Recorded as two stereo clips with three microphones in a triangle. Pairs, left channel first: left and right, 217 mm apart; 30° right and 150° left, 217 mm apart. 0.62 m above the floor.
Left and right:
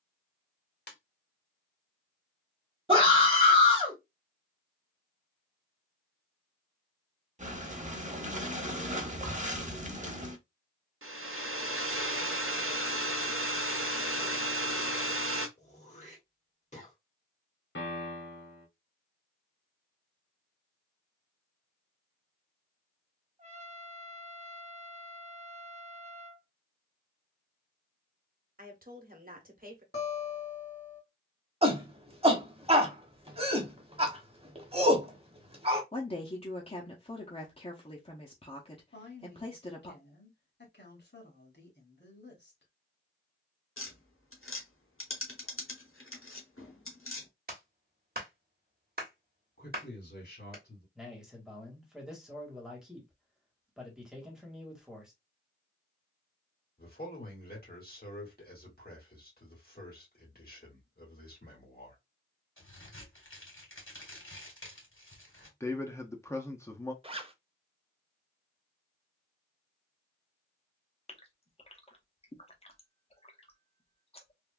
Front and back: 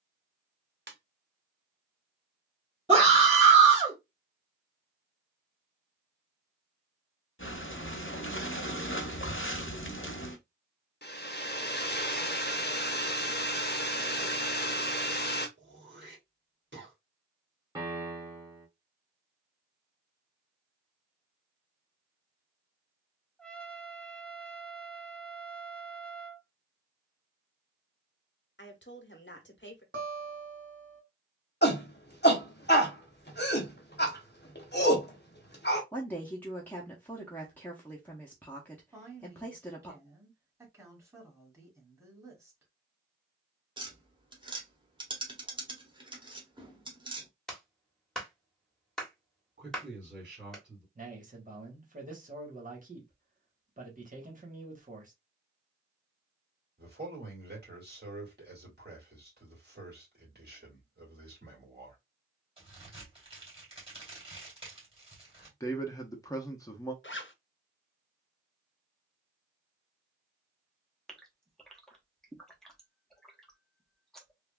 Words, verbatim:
I have told him not to pay for. One day he drew a cabinet photograph carefully from his pocket Finally, and placed it upon. Can account for Aldi in the list. Quickly as they shot to the. Nay, said Balin, for this sword will I keep, but it be taken from me with force. The following letter served as a preface to the first edition of this memoir. David had the presence of mind.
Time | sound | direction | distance
0.9 | a ringtone | 125° left | 1.0 m
2.9 | a scream | 145° right | 1.3 m
7.4 | breathing | 35° right | 0.7 m
11.0 | a hair dryer | 75° right | 0.6 m
15.6 | throat clearing | 140° left | 1.6 m
17.8 | a piano | 80° left | 1.2 m
23.4 | a trumpet | 115° right | 0.5 m
28.6 | a woman speaking | 50° right | 1.1 m
29.9 | a guitar | 125° left | 2.5 m
31.6 | a shout | 35° right | 1.3 m
35.9 | a woman speaking | 45° left | 0.7 m
38.9 | a woman speaking | 75° left | 1.8 m
43.8 | tapping | 85° left | 1.0 m
47.5 | a clap | 120° right | 1.3 m
49.6 | a man speaking | 125° left | 2.5 m
51.0 | a man speaking | 175° right | 1.4 m
56.8 | a man speaking | 125° left | 2 m
62.6 | a crack | 90° left | 2 m
65.6 | a man speaking | 25° left | 0.6 m
67.0 | a zipper | 30° right | 0.5 m
71.1 | a gasp | 55° left | 0.7 m